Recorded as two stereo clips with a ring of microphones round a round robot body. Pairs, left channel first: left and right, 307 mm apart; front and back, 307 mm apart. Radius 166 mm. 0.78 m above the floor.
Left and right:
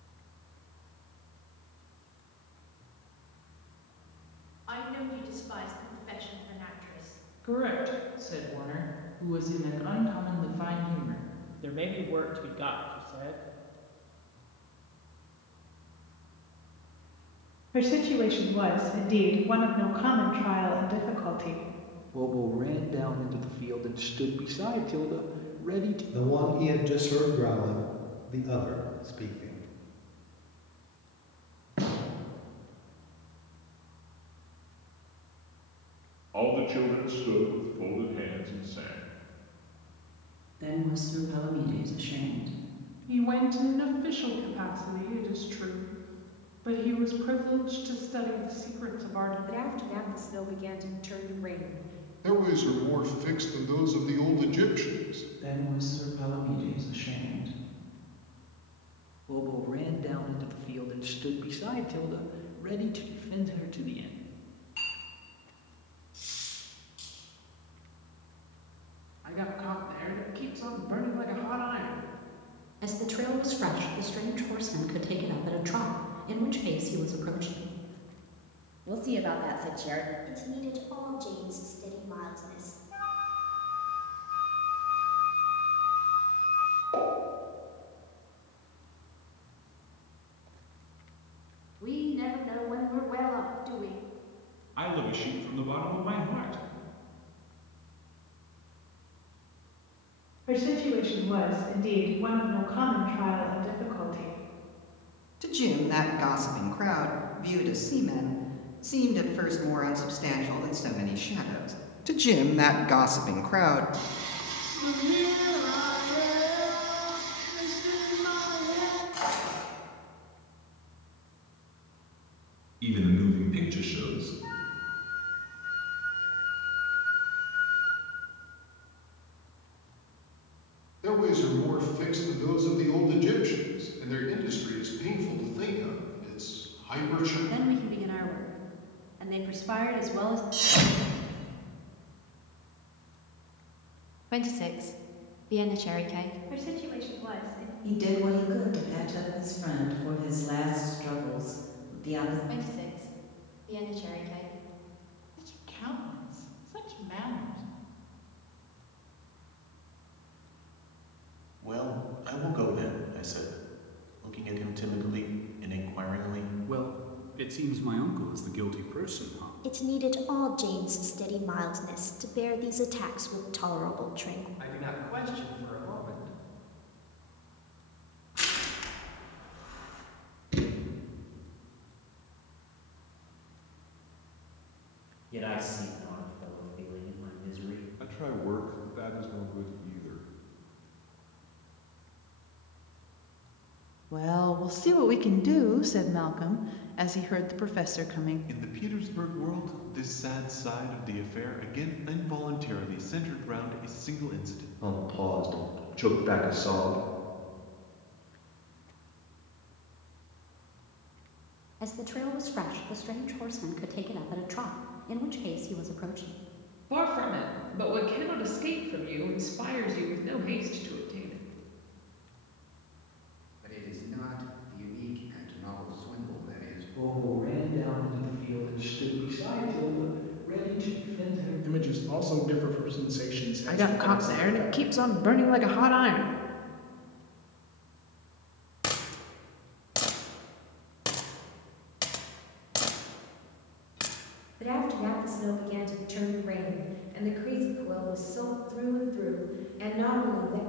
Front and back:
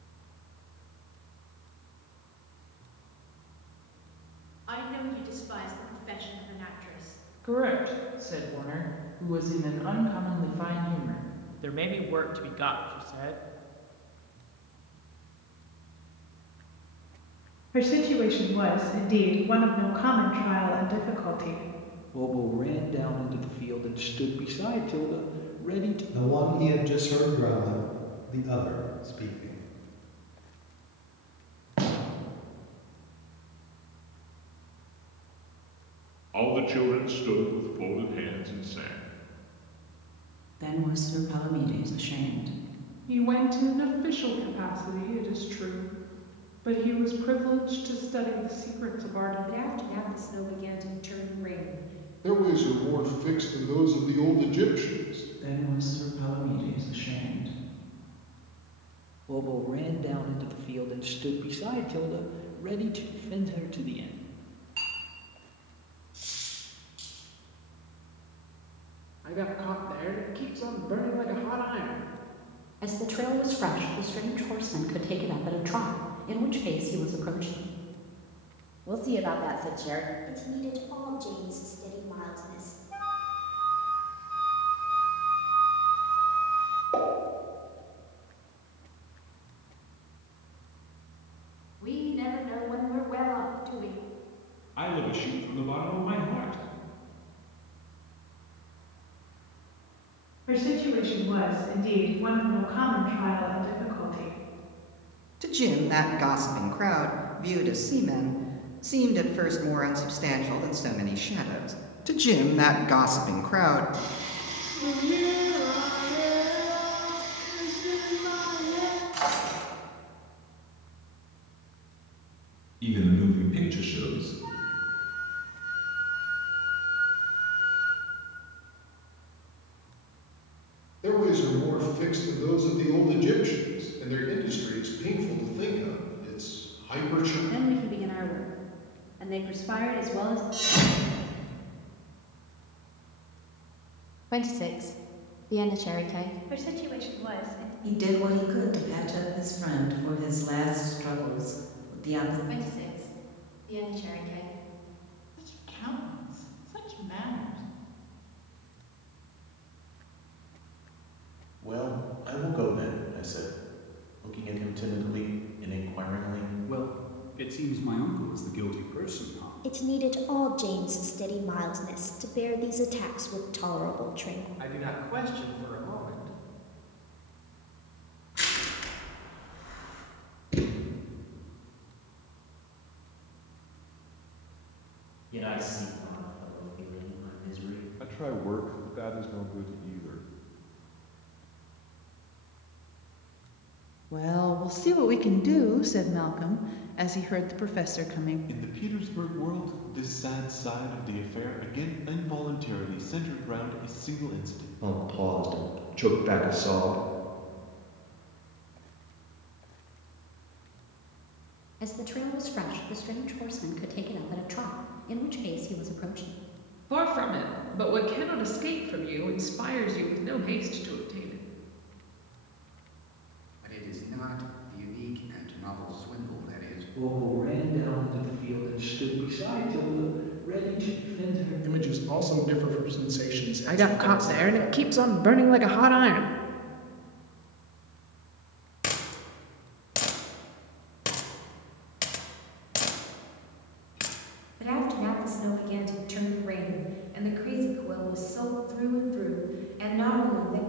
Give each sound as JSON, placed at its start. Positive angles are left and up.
{"t": 4.7, "sound": "a woman speaking", "azimuth_deg": 125, "distance_m": 2.0}
{"t": 7.4, "sound": "a woman speaking", "azimuth_deg": 100, "distance_m": 1.3}
{"t": 11.6, "sound": "a man speaking", "azimuth_deg": -160, "distance_m": 0.6}
{"t": 17.7, "sound": "a woman speaking", "azimuth_deg": 35, "distance_m": 0.9}
{"t": 22.1, "sound": "a man speaking", "azimuth_deg": -35, "distance_m": 0.6}
{"t": 26.1, "sound": "a man speaking", "azimuth_deg": 30, "distance_m": 2.5}
{"t": 31.8, "sound": "a gunshot", "azimuth_deg": -155, "distance_m": 0.8}
{"t": 36.3, "sound": "a man speaking", "azimuth_deg": -170, "distance_m": 1.2}
{"t": 40.6, "sound": "a woman speaking", "azimuth_deg": -155, "distance_m": 1.4}
{"t": 43.1, "sound": "a woman speaking", "azimuth_deg": -130, "distance_m": 1.2}
{"t": 49.5, "sound": "a woman speaking", "azimuth_deg": 55, "distance_m": 1.7}
{"t": 52.2, "sound": "a man speaking", "azimuth_deg": -105, "distance_m": 1.0}
{"t": 55.4, "sound": "a woman speaking", "azimuth_deg": 40, "distance_m": 1.4}
{"t": 59.3, "sound": "a man speaking", "azimuth_deg": 115, "distance_m": 0.9}
{"t": 64.8, "sound": "a clink", "azimuth_deg": 130, "distance_m": 3.5}
{"t": 66.1, "sound": "a dropped coin", "azimuth_deg": 110, "distance_m": 3.0}
{"t": 69.2, "sound": "a woman speaking", "azimuth_deg": -125, "distance_m": 1.1}
{"t": 72.8, "sound": "a woman speaking", "azimuth_deg": -100, "distance_m": 1.0}
{"t": 78.9, "sound": "a woman speaking", "azimuth_deg": -110, "distance_m": 0.5}
{"t": 80.3, "sound": "a woman speaking", "azimuth_deg": 65, "distance_m": 2.5}
{"t": 82.9, "sound": "a flute", "azimuth_deg": 85, "distance_m": 1.1}
{"t": 86.9, "sound": "a pop", "azimuth_deg": 95, "distance_m": 3.0}
{"t": 91.8, "sound": "a woman speaking", "azimuth_deg": 15, "distance_m": 1.3}
{"t": 94.8, "sound": "a man speaking", "azimuth_deg": -60, "distance_m": 1.1}
{"t": 100.5, "sound": "a woman speaking", "azimuth_deg": 45, "distance_m": 1.9}
{"t": 105.4, "sound": "a man speaking", "azimuth_deg": 130, "distance_m": 0.9}
{"t": 112.1, "sound": "a man speaking", "azimuth_deg": 40, "distance_m": 0.6}
{"t": 113.9, "sound": "singing", "azimuth_deg": -115, "distance_m": 0.6}
{"t": 119.1, "sound": "a drawer", "azimuth_deg": 140, "distance_m": 1.9}
{"t": 122.8, "sound": "a man speaking", "azimuth_deg": -110, "distance_m": 1.7}
{"t": 124.4, "sound": "a flute", "azimuth_deg": 110, "distance_m": 2.0}
{"t": 131.0, "sound": "a man speaking", "azimuth_deg": 65, "distance_m": 3.0}
{"t": 137.5, "sound": "a woman speaking", "azimuth_deg": -95, "distance_m": 0.6}
{"t": 140.5, "sound": "a thud", "azimuth_deg": -90, "distance_m": 0.8}
{"t": 144.3, "sound": "a woman speaking", "azimuth_deg": 75, "distance_m": 0.7}
{"t": 146.5, "sound": "a woman speaking", "azimuth_deg": -175, "distance_m": 1.4}
{"t": 147.8, "sound": "a woman speaking", "azimuth_deg": 160, "distance_m": 1.8}
{"t": 152.5, "sound": "a woman speaking", "azimuth_deg": 45, "distance_m": 2.5}
{"t": 155.4, "sound": "a woman speaking", "azimuth_deg": 50, "distance_m": 1.7}
{"t": 161.6, "sound": "a man speaking", "azimuth_deg": -105, "distance_m": 1.1}
{"t": 166.7, "sound": "a man speaking", "azimuth_deg": -55, "distance_m": 0.5}
{"t": 169.6, "sound": "a woman speaking", "azimuth_deg": 60, "distance_m": 0.8}
{"t": 174.6, "sound": "a man speaking", "azimuth_deg": 125, "distance_m": 1.9}
{"t": 178.3, "sound": "crushing", "azimuth_deg": 55, "distance_m": 3.0}
{"t": 180.5, "sound": "a thud", "azimuth_deg": -105, "distance_m": 0.9}
{"t": 185.3, "sound": "a man speaking", "azimuth_deg": 35, "distance_m": 3.0}
{"t": 188.0, "sound": "a man speaking", "azimuth_deg": 85, "distance_m": 0.7}
{"t": 194.1, "sound": "a woman speaking", "azimuth_deg": 50, "distance_m": 0.5}
{"t": 198.5, "sound": "a man speaking", "azimuth_deg": 70, "distance_m": 0.8}
{"t": 204.8, "sound": "a man speaking", "azimuth_deg": 150, "distance_m": 1.1}
{"t": 211.8, "sound": "a woman speaking", "azimuth_deg": 20, "distance_m": 0.7}
{"t": 216.9, "sound": "a woman speaking", "azimuth_deg": -145, "distance_m": 0.9}
{"t": 223.6, "sound": "a man speaking", "azimuth_deg": 155, "distance_m": 1.7}
{"t": 226.9, "sound": "a man speaking", "azimuth_deg": 120, "distance_m": 1.7}
{"t": 231.6, "sound": "a man speaking", "azimuth_deg": 180, "distance_m": 1.3}
{"t": 233.7, "sound": "a woman speaking", "azimuth_deg": 130, "distance_m": 0.6}
{"t": 238.8, "sound": "a dropped coin", "azimuth_deg": 30, "distance_m": 0.6}
{"t": 244.6, "sound": "a woman speaking", "azimuth_deg": 145, "distance_m": 2.0}